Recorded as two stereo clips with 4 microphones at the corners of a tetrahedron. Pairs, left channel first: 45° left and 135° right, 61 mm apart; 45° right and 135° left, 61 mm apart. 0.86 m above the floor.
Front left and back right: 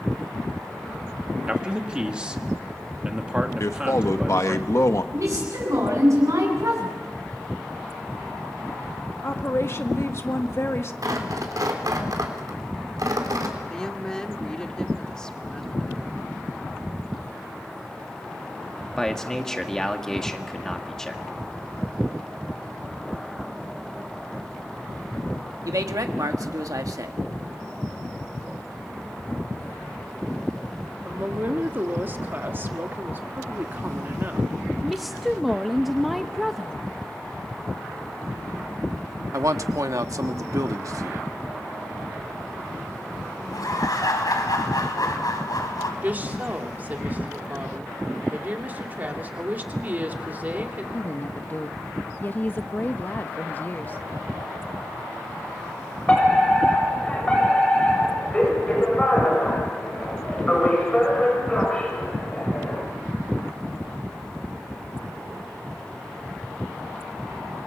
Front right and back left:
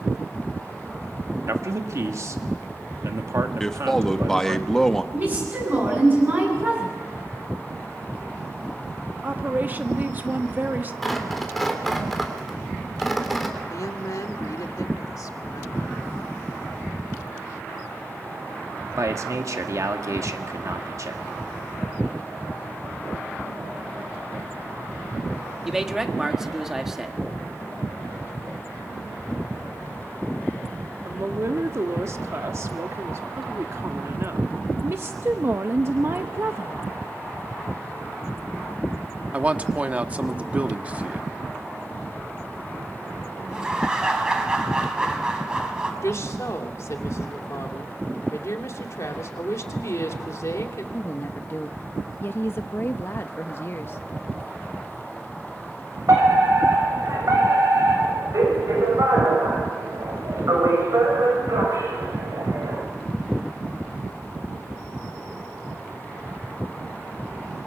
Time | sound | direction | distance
1.5 | a man speaking | 150° left | 1.8 m
3.6 | a man speaking | 35° left | 1.4 m
5.1 | a woman speaking | 170° right | 9 m
9.2 | a woman speaking | 80° left | 1.6 m
11.0 | tearing paper | 135° right | 3 m
13.7 | a woman speaking | 35° right | 1.8 m
19.0 | a man speaking | 125° left | 1.8 m
25.6 | a man speaking | 145° right | 1.5 m
31.1 | a woman speaking | 170° left | 1.4 m
34.8 | a woman speaking | 135° left | 0.8 m
39.3 | a man speaking | 160° right | 1.2 m
43.5 | laughter | 55° left | 5 m
46.0 | a woman speaking | 75° right | 2.5 m
50.9 | a woman speaking | 10° right | 0.5 m
56.1 | a fire alarm | 115° left | 7 m